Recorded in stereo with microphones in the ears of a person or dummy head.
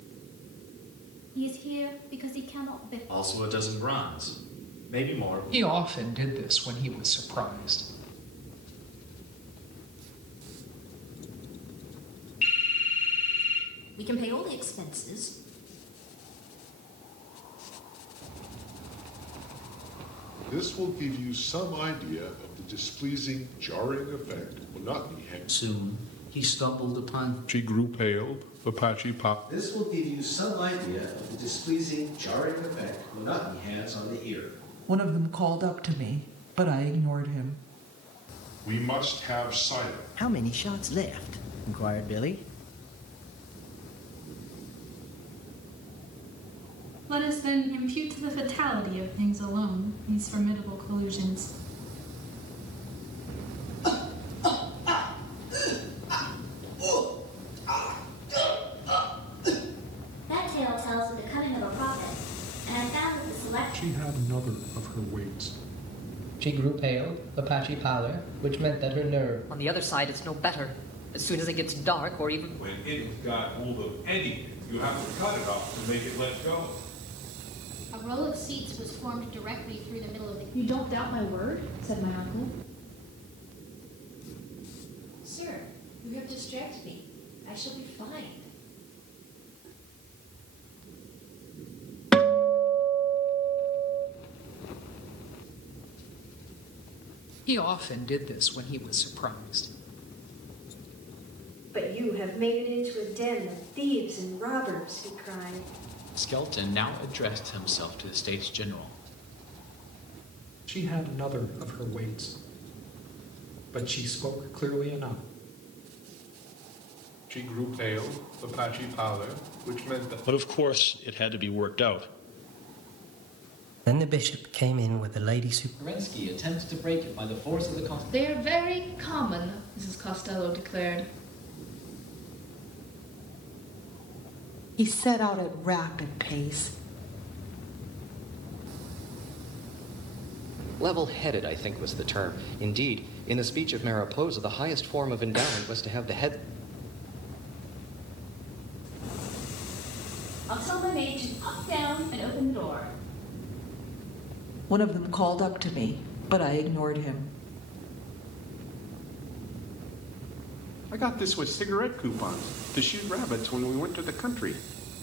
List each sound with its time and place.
1.4 s a woman speaking: 45° left (ahead or behind), 2.5 m
3.1 s a man speaking: 85° left, 3.5 m
5.5 s a woman speaking: centre (ahead or behind), 1.9 m
12.4 s a phone ringing: 45° left (ahead or behind), 4.5 m
14.0 s a woman speaking: 60° left (ahead or behind), 1.2 m
20.5 s a man speaking: 10° left (ahead or behind), 1.7 m
25.5 s a man speaking: 85° left, 1.7 m
27.5 s a man speaking: 35° left (ahead or behind), 0.7 m
29.4 s a man speaking: 50° left (ahead or behind), 8.5 m
34.9 s a woman speaking: 50° right (ahead or behind), 0.8 m
38.6 s a man speaking: 30° left (ahead or behind), 3.5 m
40.2 s a man speaking: 45° left (ahead or behind), 0.5 m
47.1 s a woman speaking: 30° right (ahead or behind), 1.5 m
53.8 s a shout: 30° left (ahead or behind), 5.5 m
60.3 s a woman speaking: 85° left, 4.5 m
63.7 s a man speaking: 10° right (ahead or behind), 1.0 m
66.4 s a man speaking: 30° right (ahead or behind), 0.9 m
69.5 s a man speaking: 10° left (ahead or behind), 0.9 m
72.6 s a man speaking: 65° left (ahead or behind), 7.5 m
77.9 s a woman speaking: 10° right (ahead or behind), 3.5 m
80.5 s a woman speaking: 65° left (ahead or behind), 2.5 m
85.2 s a woman speaking: 45° left (ahead or behind), 8 m
92.1 s a guitar: 5° left (ahead or behind), 0.7 m
97.5 s a woman speaking: 55° left (ahead or behind), 0.8 m
101.7 s a woman speaking: 15° left (ahead or behind), 5 m
106.2 s a man speaking: 65° left (ahead or behind), 1.1 m
110.7 s a man speaking: centre (ahead or behind), 2 m
117.3 s a man speaking: 5° left (ahead or behind), 2.5 m
120.3 s a man speaking: 55° left (ahead or behind), 0.5 m
123.9 s a man speaking: 75° right (ahead or behind), 0.7 m
125.8 s a man speaking: 10° left (ahead or behind), 4.5 m
128.1 s a woman speaking: centre (ahead or behind), 3.5 m
134.8 s a woman speaking: 20° left (ahead or behind), 0.9 m
140.8 s a man speaking: 20° right (ahead or behind), 0.7 m
145.3 s breathing: 50° left (ahead or behind), 1.7 m
150.5 s a woman speaking: 20° left (ahead or behind), 2.5 m
154.7 s a woman speaking: 30° left (ahead or behind), 1.0 m
160.9 s a man speaking: 15° left (ahead or behind), 1.0 m